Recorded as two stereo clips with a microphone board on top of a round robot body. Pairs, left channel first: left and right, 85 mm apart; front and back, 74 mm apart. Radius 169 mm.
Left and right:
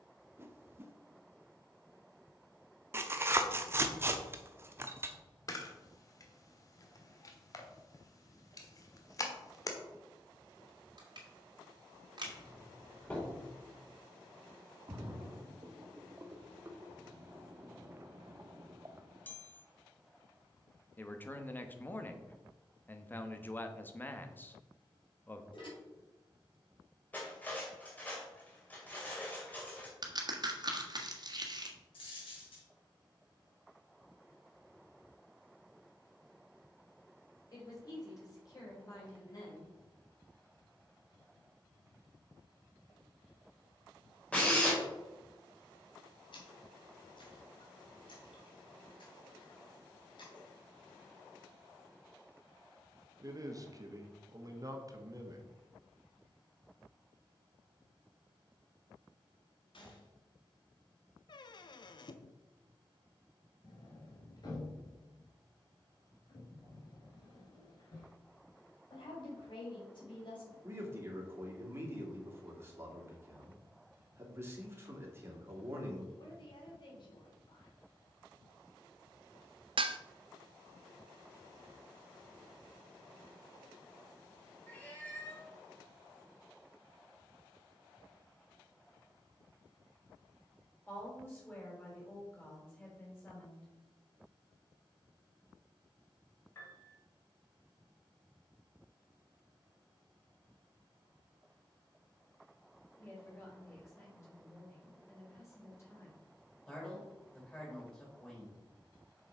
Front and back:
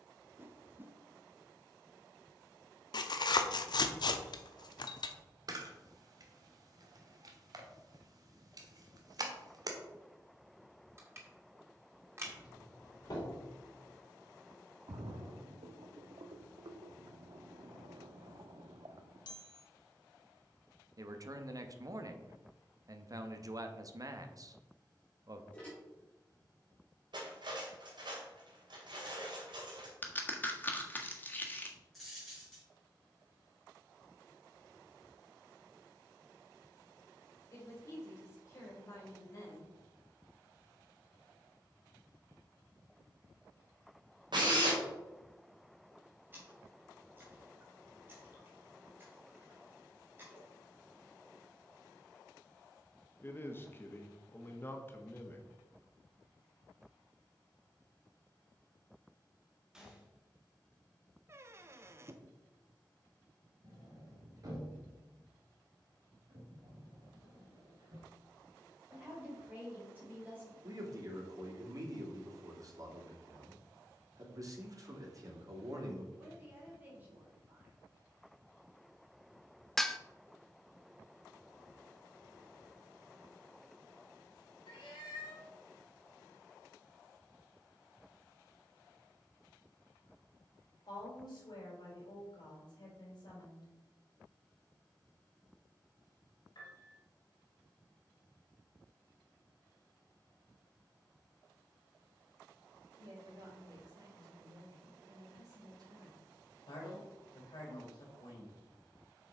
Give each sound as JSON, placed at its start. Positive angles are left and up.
{"t": 0.4, "sound": "a whoosh", "azimuth_deg": -135, "distance_m": 1.0}
{"t": 2.9, "sound": "tearing paper", "azimuth_deg": -25, "distance_m": 0.7}
{"t": 5.5, "sound": "a camera shutter", "azimuth_deg": 140, "distance_m": 1.1}
{"t": 11.0, "sound": "crushing", "azimuth_deg": -125, "distance_m": 2.5}
{"t": 12.3, "sound": "a doorbell", "azimuth_deg": 20, "distance_m": 4.0}
{"t": 14.9, "sound": "a splash", "azimuth_deg": -150, "distance_m": 0.8}
{"t": 19.3, "sound": "a chime", "azimuth_deg": 20, "distance_m": 0.7}
{"t": 21.0, "sound": "a man speaking", "azimuth_deg": 155, "distance_m": 1.1}
{"t": 25.5, "sound": "dishes clattering", "azimuth_deg": 70, "distance_m": 3.5}
{"t": 27.1, "sound": "cutlery clinking", "azimuth_deg": 160, "distance_m": 2.5}
{"t": 30.0, "sound": "a crack", "azimuth_deg": -65, "distance_m": 1.6}
{"t": 31.9, "sound": "a dropped coin", "azimuth_deg": 90, "distance_m": 4.5}
{"t": 37.5, "sound": "a woman speaking", "azimuth_deg": 45, "distance_m": 4.0}
{"t": 44.3, "sound": "a drill", "azimuth_deg": 165, "distance_m": 2.5}
{"t": 46.3, "sound": "a splash", "azimuth_deg": 115, "distance_m": 2.5}
{"t": 53.2, "sound": "a man speaking", "azimuth_deg": -55, "distance_m": 1.4}
{"t": 59.7, "sound": "a gunshot", "azimuth_deg": 100, "distance_m": 2.0}
{"t": 61.3, "sound": "a squeak", "azimuth_deg": 125, "distance_m": 0.5}
{"t": 63.6, "sound": "a sliding door", "azimuth_deg": 135, "distance_m": 2.5}
{"t": 68.9, "sound": "a woman speaking", "azimuth_deg": 110, "distance_m": 4.0}
{"t": 70.6, "sound": "a man speaking", "azimuth_deg": -150, "distance_m": 2.5}
{"t": 76.2, "sound": "a woman speaking", "azimuth_deg": 115, "distance_m": 3.0}
{"t": 79.8, "sound": "dishes clattering", "azimuth_deg": -85, "distance_m": 0.6}
{"t": 84.7, "sound": "a cat meowing", "azimuth_deg": 20, "distance_m": 2.0}
{"t": 90.9, "sound": "a woman speaking", "azimuth_deg": 25, "distance_m": 4.0}
{"t": 96.5, "sound": "a piano", "azimuth_deg": 30, "distance_m": 3.0}
{"t": 103.0, "sound": "a woman speaking", "azimuth_deg": 145, "distance_m": 4.0}
{"t": 106.7, "sound": "a man speaking", "azimuth_deg": 15, "distance_m": 3.5}